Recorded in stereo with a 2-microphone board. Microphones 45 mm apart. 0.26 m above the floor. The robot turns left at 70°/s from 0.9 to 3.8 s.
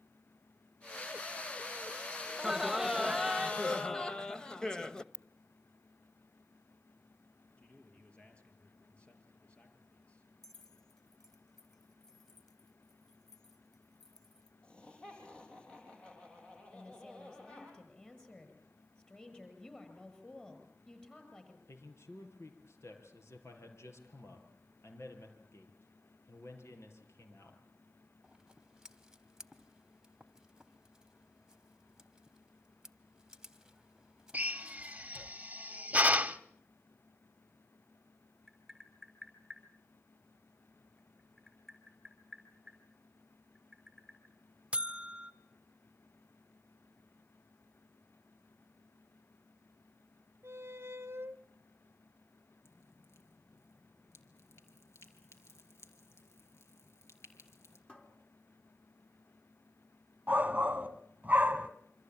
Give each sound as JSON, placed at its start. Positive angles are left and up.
{"t": 2.3, "sound": "laughter", "side_deg": -10, "distance_m": 0.9}
{"t": 5.1, "sound": "a ringtone", "side_deg": -20, "distance_m": 0.8}
{"t": 7.6, "sound": "a man speaking", "side_deg": 30, "distance_m": 6.0}
{"t": 10.4, "sound": "keys jangling", "side_deg": 10, "distance_m": 3.0}
{"t": 14.6, "sound": "laughter", "side_deg": 20, "distance_m": 9.5}
{"t": 16.7, "sound": "a woman speaking", "side_deg": 20, "distance_m": 7.0}
{"t": 21.7, "sound": "a man speaking", "side_deg": 80, "distance_m": 6.0}
{"t": 28.2, "sound": "scissors", "side_deg": -10, "distance_m": 1.3}
{"t": 34.3, "sound": "a drill", "side_deg": -30, "distance_m": 1.0}
{"t": 38.5, "sound": "tapping", "side_deg": -5, "distance_m": 5.0}
{"t": 44.7, "sound": "a buzzer", "side_deg": -20, "distance_m": 1.2}
{"t": 50.4, "sound": "a squeak", "side_deg": -60, "distance_m": 1.0}
{"t": 52.6, "sound": "dripping", "side_deg": 70, "distance_m": 3.5}
{"t": 57.9, "sound": "a cupboard door", "side_deg": 20, "distance_m": 3.5}
{"t": 60.3, "sound": "a shout", "side_deg": -35, "distance_m": 1.9}